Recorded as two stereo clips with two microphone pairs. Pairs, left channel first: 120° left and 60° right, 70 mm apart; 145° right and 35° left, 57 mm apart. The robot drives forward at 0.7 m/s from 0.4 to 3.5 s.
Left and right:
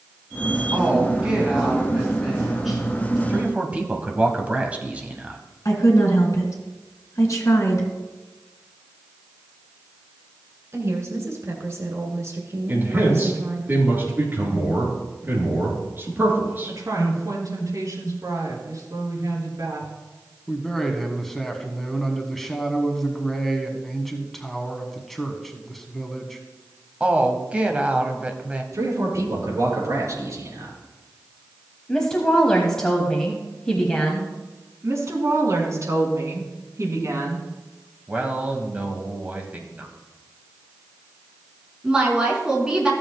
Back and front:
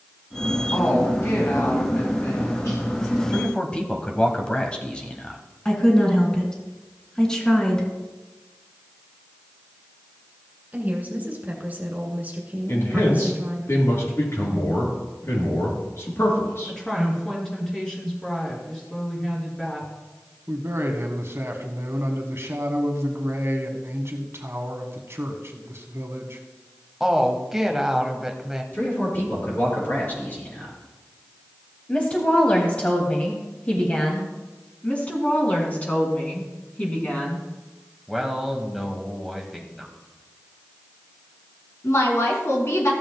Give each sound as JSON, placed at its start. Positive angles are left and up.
{"t": 0.7, "sound": "a woman speaking", "azimuth_deg": -120, "distance_m": 2.0}
{"t": 3.3, "sound": "a man speaking", "azimuth_deg": -85, "distance_m": 1.1}
{"t": 5.7, "sound": "a woman speaking", "azimuth_deg": 140, "distance_m": 2.5}
{"t": 10.7, "sound": "a woman speaking", "azimuth_deg": -25, "distance_m": 2.5}
{"t": 12.7, "sound": "a man speaking", "azimuth_deg": -115, "distance_m": 3.5}
{"t": 16.6, "sound": "a woman speaking", "azimuth_deg": -70, "distance_m": 3.5}
{"t": 20.5, "sound": "a man speaking", "azimuth_deg": 35, "distance_m": 1.4}
{"t": 27.0, "sound": "a woman speaking", "azimuth_deg": -40, "distance_m": 1.0}
{"t": 28.7, "sound": "a man speaking", "azimuth_deg": -95, "distance_m": 4.0}
{"t": 31.9, "sound": "a woman speaking", "azimuth_deg": -175, "distance_m": 1.2}
{"t": 34.8, "sound": "a woman speaking", "azimuth_deg": -90, "distance_m": 2.5}
{"t": 38.1, "sound": "a man speaking", "azimuth_deg": -60, "distance_m": 1.5}
{"t": 41.8, "sound": "a woman speaking", "azimuth_deg": -135, "distance_m": 3.0}